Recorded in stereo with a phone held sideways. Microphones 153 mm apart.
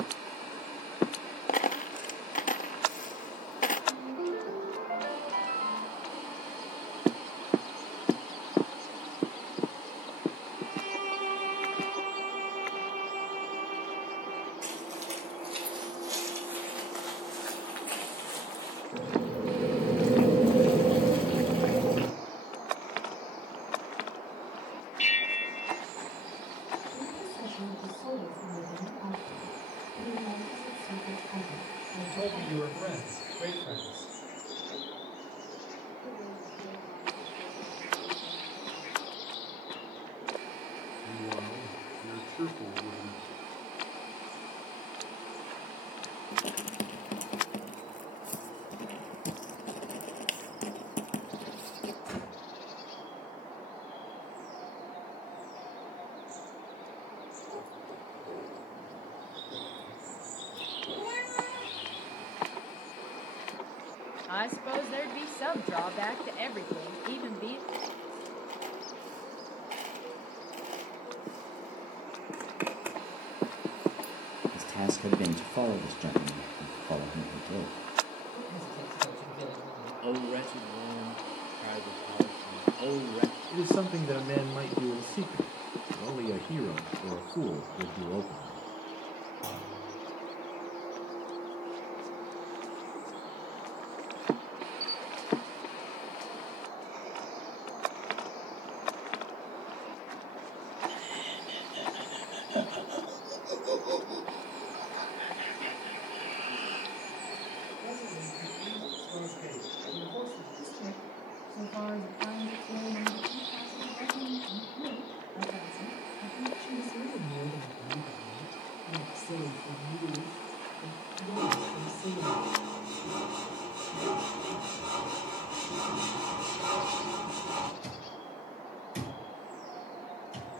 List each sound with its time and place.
1.5 s a dropped coin: 60° left (ahead or behind), 0.5 m
3.9 s a ringtone: 75° right (ahead or behind), 1.7 m
10.5 s a violin: 55° right (ahead or behind), 1.7 m
14.6 s footsteps: 55° right (ahead or behind), 3.5 m; by 18.8 s 20° left (ahead or behind), 5.5 m
18.9 s boiling: 35° right (ahead or behind), 5 m
25.0 s a bell: 50° left (ahead or behind), 0.5 m
26.9 s a woman speaking: 25° right (ahead or behind), 9.5 m
32.0 s a man speaking: 10° right (ahead or behind), 4 m
36.0 s a woman speaking: 55° left (ahead or behind), 3.5 m
41.0 s a man speaking: 30° right (ahead or behind), 2.5 m
46.3 s writing: 60° left (ahead or behind), 0.6 m
52.0 s a gunshot: centre (ahead or behind), 5.5 m
57.5 s a cat meowing: 35° right (ahead or behind), 7.5 m
64.3 s a woman speaking: 10° left (ahead or behind), 0.8 m
67.7 s a dropped coin: 60° right (ahead or behind), 1.8 m
72.3 s a zipper: 15° right (ahead or behind), 1.6 m
74.5 s a man speaking: 55° right (ahead or behind), 1.3 m
78.3 s a man speaking: 50° left (ahead or behind), 5 m
80.0 s a man speaking: 60° right (ahead or behind), 1.0 m
83.5 s a man speaking: 10° right (ahead or behind), 1.1 m
89.4 s a clunk: 20° right (ahead or behind), 3 m
94.8 s a camera shutter: 55° right (ahead or behind), 0.5 m
100.9 s laughter: 50° right (ahead or behind), 1.7 m
107.8 s a man speaking: 60° right (ahead or behind), 5 m
110.6 s a woman speaking: centre (ahead or behind), 5.5 m
116.6 s a woman speaking: 45° left (ahead or behind), 3.5 m
121.4 s dishes clattering: 30° right (ahead or behind), 7.5 m
127.8 s an alarm clock: 50° right (ahead or behind), 8 m